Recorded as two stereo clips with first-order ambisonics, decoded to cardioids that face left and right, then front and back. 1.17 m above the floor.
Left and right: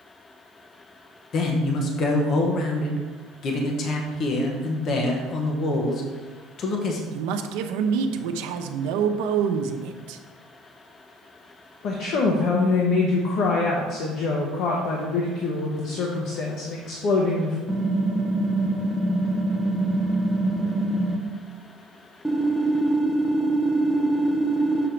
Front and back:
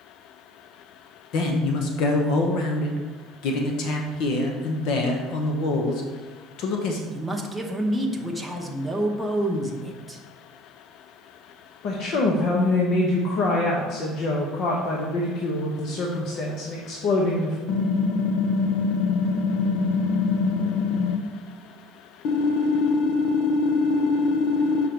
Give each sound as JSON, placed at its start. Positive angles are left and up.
{"t": 1.3, "sound": "a man speaking", "azimuth_deg": 35, "distance_m": 0.8}
{"t": 7.1, "sound": "a man speaking", "azimuth_deg": -90, "distance_m": 0.8}
{"t": 11.8, "sound": "a woman speaking", "azimuth_deg": 40, "distance_m": 0.9}
{"t": 17.7, "sound": "typing on a keyboard", "azimuth_deg": 5, "distance_m": 0.6}